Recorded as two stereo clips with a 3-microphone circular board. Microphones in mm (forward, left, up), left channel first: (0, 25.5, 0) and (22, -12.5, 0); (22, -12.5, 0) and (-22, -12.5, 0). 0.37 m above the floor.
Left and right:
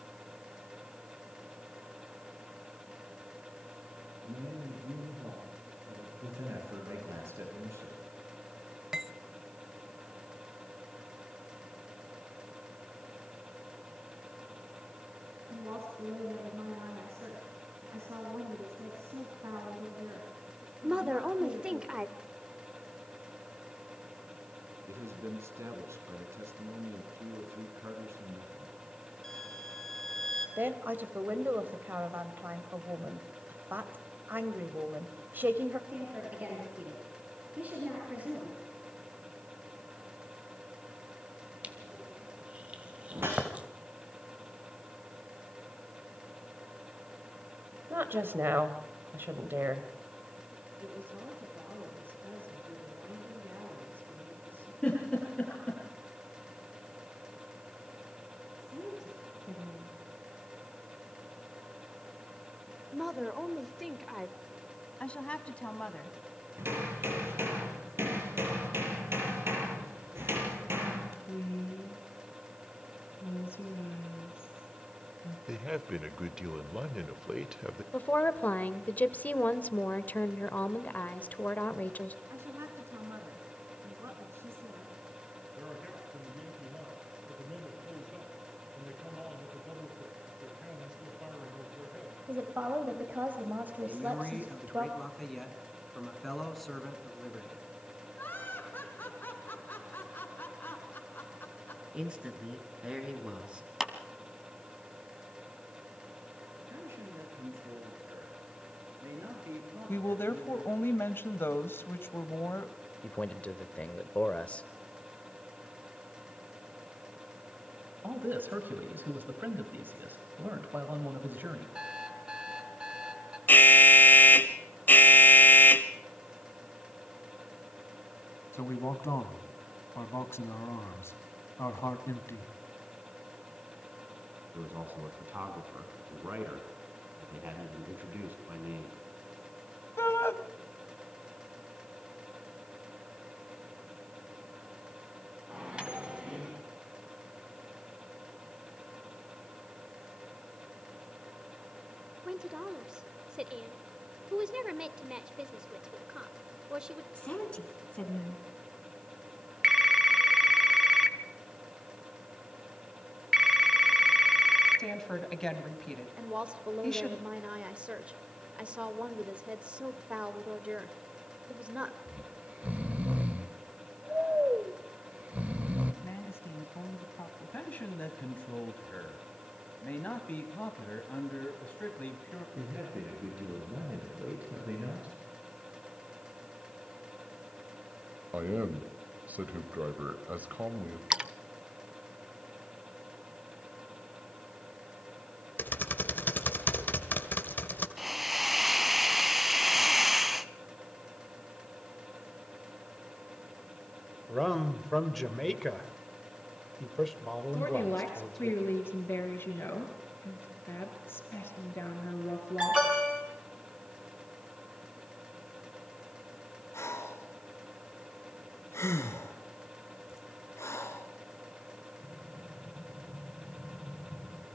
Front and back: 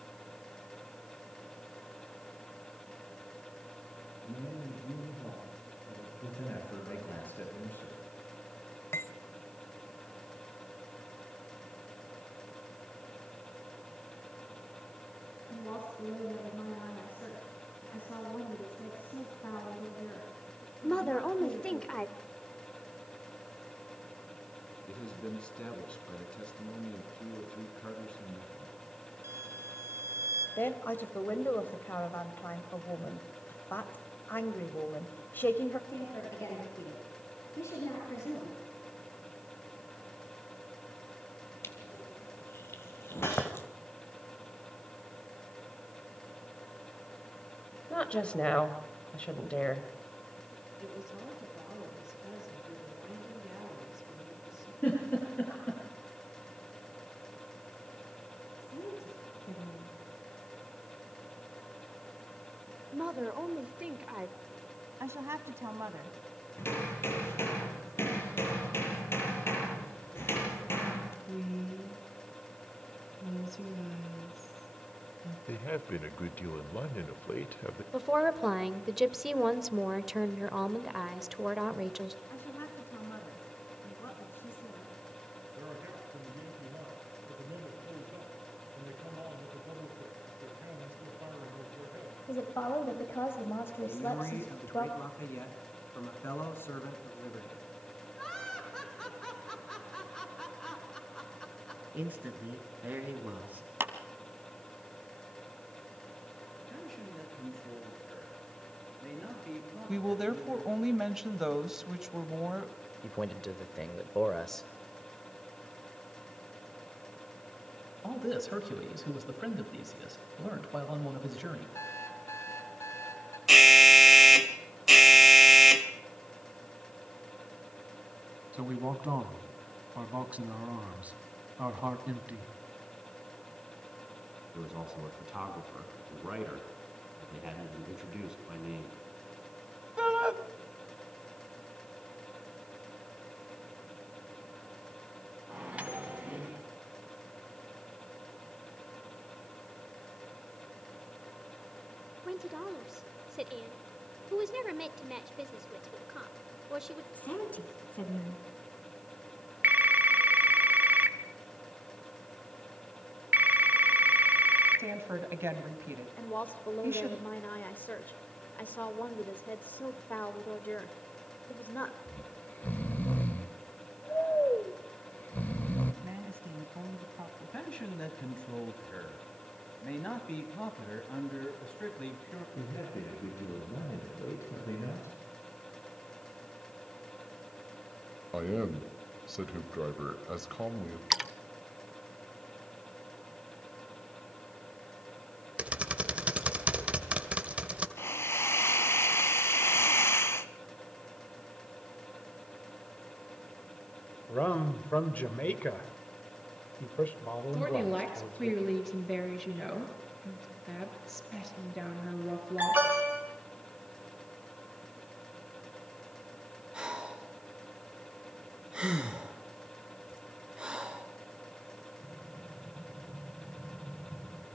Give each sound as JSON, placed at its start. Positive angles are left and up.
{"t": 4.2, "sound": "a man speaking", "azimuth_deg": -65, "distance_m": 7.0}
{"t": 6.2, "sound": "a man speaking", "azimuth_deg": -45, "distance_m": 9.0}
{"t": 8.9, "sound": "cutlery clinking", "azimuth_deg": 15, "distance_m": 0.9}
{"t": 15.5, "sound": "a woman speaking", "azimuth_deg": -45, "distance_m": 5.0}
{"t": 20.8, "sound": "a woman speaking", "azimuth_deg": -35, "distance_m": 1.4}
{"t": 24.9, "sound": "a man speaking", "azimuth_deg": -65, "distance_m": 4.0}
{"t": 29.2, "sound": "a violin", "azimuth_deg": -160, "distance_m": 2.0}
{"t": 30.6, "sound": "a woman speaking", "azimuth_deg": -30, "distance_m": 2.0}
{"t": 35.9, "sound": "a woman speaking", "azimuth_deg": -5, "distance_m": 8.5}
{"t": 41.6, "sound": "crushing", "azimuth_deg": -5, "distance_m": 2.5}
{"t": 43.1, "sound": "a whoosh", "azimuth_deg": -30, "distance_m": 5.5}
{"t": 47.9, "sound": "a woman speaking", "azimuth_deg": -60, "distance_m": 2.0}
{"t": 50.8, "sound": "a woman speaking", "azimuth_deg": -100, "distance_m": 7.5}
{"t": 54.8, "sound": "a giggle", "azimuth_deg": 55, "distance_m": 9.0}
{"t": 58.6, "sound": "a woman speaking", "azimuth_deg": 15, "distance_m": 5.0}
{"t": 62.9, "sound": "a woman speaking", "azimuth_deg": -150, "distance_m": 1.1}
{"t": 65.0, "sound": "a woman speaking", "azimuth_deg": 180, "distance_m": 2.5}
{"t": 66.6, "sound": "hammering", "azimuth_deg": -30, "distance_m": 6.0}
{"t": 71.2, "sound": "a woman speaking", "azimuth_deg": 90, "distance_m": 9.0}
{"t": 75.5, "sound": "a man speaking", "azimuth_deg": 5, "distance_m": 1.0}
{"t": 77.9, "sound": "a woman speaking", "azimuth_deg": 100, "distance_m": 1.4}
{"t": 82.3, "sound": "a woman speaking", "azimuth_deg": -40, "distance_m": 4.0}
{"t": 85.5, "sound": "a man speaking", "azimuth_deg": -130, "distance_m": 7.5}
{"t": 92.3, "sound": "a woman speaking", "azimuth_deg": -20, "distance_m": 2.5}
{"t": 93.9, "sound": "a man speaking", "azimuth_deg": 35, "distance_m": 3.5}
{"t": 98.2, "sound": "laughter", "azimuth_deg": 75, "distance_m": 5.5}
{"t": 101.9, "sound": "a man speaking", "azimuth_deg": -125, "distance_m": 4.5}
{"t": 103.8, "sound": "a clap", "azimuth_deg": -140, "distance_m": 2.5}
{"t": 106.6, "sound": "a man speaking", "azimuth_deg": -85, "distance_m": 7.0}
{"t": 109.9, "sound": "a woman speaking", "azimuth_deg": 100, "distance_m": 1.6}
{"t": 113.0, "sound": "a man speaking", "azimuth_deg": 80, "distance_m": 1.0}
{"t": 118.0, "sound": "a man speaking", "azimuth_deg": -90, "distance_m": 2.5}
{"t": 121.8, "sound": "an alarm clock", "azimuth_deg": 10, "distance_m": 2.5}
{"t": 123.5, "sound": "an alarm", "azimuth_deg": 95, "distance_m": 1.6}
{"t": 128.5, "sound": "a man speaking", "azimuth_deg": 125, "distance_m": 2.5}
{"t": 134.5, "sound": "a man speaking", "azimuth_deg": -105, "distance_m": 3.5}
{"t": 140.0, "sound": "a shout", "azimuth_deg": 115, "distance_m": 1.8}
{"t": 145.5, "sound": "a microwave", "azimuth_deg": -125, "distance_m": 3.5}
{"t": 152.2, "sound": "a woman speaking", "azimuth_deg": -115, "distance_m": 0.9}
{"t": 157.2, "sound": "a woman speaking", "azimuth_deg": 55, "distance_m": 4.0}
{"t": 159.6, "sound": "a phone ringing", "azimuth_deg": -140, "distance_m": 1.0}
{"t": 164.8, "sound": "a woman speaking", "azimuth_deg": -165, "distance_m": 3.0}
{"t": 166.2, "sound": "a woman speaking", "azimuth_deg": -15, "distance_m": 1.2}
{"t": 172.1, "sound": "snoring", "azimuth_deg": -25, "distance_m": 1.2}
{"t": 176.0, "sound": "a man speaking", "azimuth_deg": 145, "distance_m": 2.5}
{"t": 177.4, "sound": "a man speaking", "azimuth_deg": 65, "distance_m": 2.0}
{"t": 182.6, "sound": "a man speaking", "azimuth_deg": 0, "distance_m": 7.0}
{"t": 188.3, "sound": "a man speaking", "azimuth_deg": -100, "distance_m": 1.8}
{"t": 191.1, "sound": "a splash", "azimuth_deg": -105, "distance_m": 0.7}
{"t": 195.6, "sound": "typing on a keyboard", "azimuth_deg": 130, "distance_m": 1.6}
{"t": 198.0, "sound": "a hiss", "azimuth_deg": 25, "distance_m": 0.9}
{"t": 204.3, "sound": "a man speaking", "azimuth_deg": 35, "distance_m": 1.8}
{"t": 207.5, "sound": "a woman speaking", "azimuth_deg": 85, "distance_m": 7.0}
{"t": 212.6, "sound": "an alarm", "azimuth_deg": -125, "distance_m": 7.5}
{"t": 216.7, "sound": "breathing", "azimuth_deg": 110, "distance_m": 2.0}
{"t": 222.0, "sound": "an explosion", "azimuth_deg": 110, "distance_m": 2.5}